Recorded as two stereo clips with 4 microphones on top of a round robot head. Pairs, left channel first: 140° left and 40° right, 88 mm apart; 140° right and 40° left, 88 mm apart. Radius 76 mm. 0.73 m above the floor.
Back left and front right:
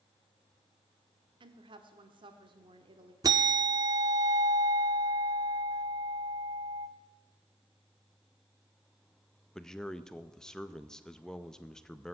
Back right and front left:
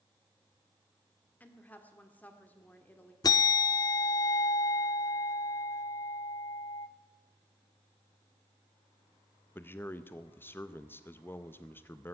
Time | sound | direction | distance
1.4 | a woman speaking | 70° right | 1.7 m
3.2 | a bell | 90° right | 0.6 m
9.6 | a man speaking | 145° right | 0.7 m